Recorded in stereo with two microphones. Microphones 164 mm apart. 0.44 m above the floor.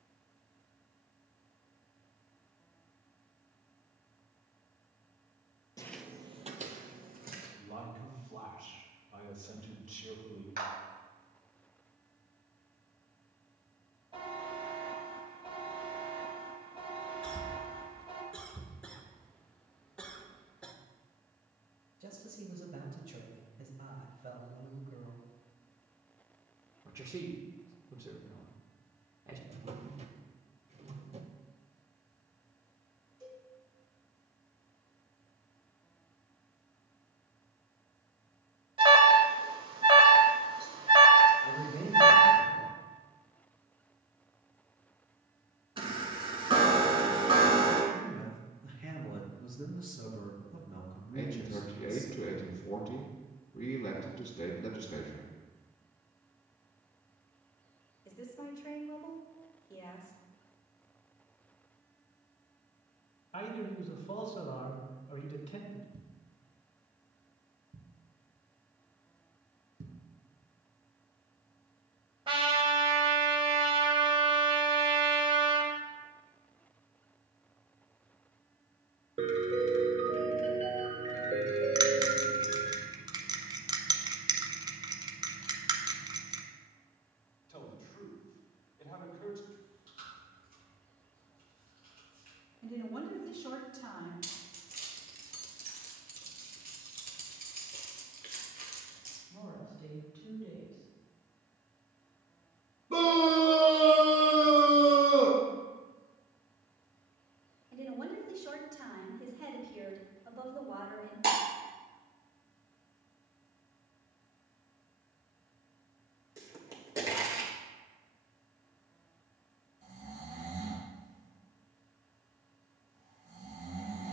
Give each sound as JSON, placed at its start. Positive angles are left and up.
{"t": 5.8, "sound": "footsteps", "side_deg": 20, "distance_m": 0.6}
{"t": 7.6, "sound": "a man speaking", "side_deg": -55, "distance_m": 2.0}
{"t": 10.6, "sound": "a clap", "side_deg": -65, "distance_m": 1.9}
{"t": 14.1, "sound": "a buzzer", "side_deg": -35, "distance_m": 1.7}
{"t": 17.2, "sound": "a cough", "side_deg": 5, "distance_m": 0.9}
{"t": 22.0, "sound": "a man speaking", "side_deg": -60, "distance_m": 2.0}
{"t": 26.9, "sound": "a man speaking", "side_deg": -20, "distance_m": 1.4}
{"t": 29.5, "sound": "a drawer", "side_deg": -40, "distance_m": 0.6}
{"t": 33.2, "sound": "a cowbell", "side_deg": -30, "distance_m": 4.0}
{"t": 38.8, "sound": "an alarm", "side_deg": -30, "distance_m": 0.9}
{"t": 41.4, "sound": "a man speaking", "side_deg": -15, "distance_m": 1.5}
{"t": 45.8, "sound": "a chime", "side_deg": -35, "distance_m": 1.7}
{"t": 47.9, "sound": "a man speaking", "side_deg": -60, "distance_m": 3.0}
{"t": 51.1, "sound": "a man speaking", "side_deg": 50, "distance_m": 1.9}
{"t": 58.0, "sound": "a woman speaking", "side_deg": 25, "distance_m": 1.9}
{"t": 63.3, "sound": "a man speaking", "side_deg": 45, "distance_m": 1.8}
{"t": 65.9, "sound": "a thud", "side_deg": -85, "distance_m": 1.5}
{"t": 72.3, "sound": "a trumpet", "side_deg": -35, "distance_m": 1.5}
{"t": 79.2, "sound": "a piano", "side_deg": -40, "distance_m": 1.1}
{"t": 81.8, "sound": "a bell", "side_deg": -25, "distance_m": 0.8}
{"t": 87.5, "sound": "a man speaking", "side_deg": 30, "distance_m": 2.0}
{"t": 89.5, "sound": "chewing", "side_deg": -65, "distance_m": 4.5}
{"t": 92.6, "sound": "a woman speaking", "side_deg": -30, "distance_m": 2.5}
{"t": 94.2, "sound": "keys jangling", "side_deg": -60, "distance_m": 1.5}
{"t": 99.3, "sound": "a woman speaking", "side_deg": -25, "distance_m": 3.0}
{"t": 102.9, "sound": "a scream", "side_deg": -45, "distance_m": 4.0}
{"t": 107.7, "sound": "a woman speaking", "side_deg": -25, "distance_m": 3.0}
{"t": 111.2, "sound": "breaking glass", "side_deg": -85, "distance_m": 2.5}
{"t": 116.4, "sound": "a pop", "side_deg": -20, "distance_m": 1.7}
{"t": 119.8, "sound": "snoring", "side_deg": -50, "distance_m": 2.0}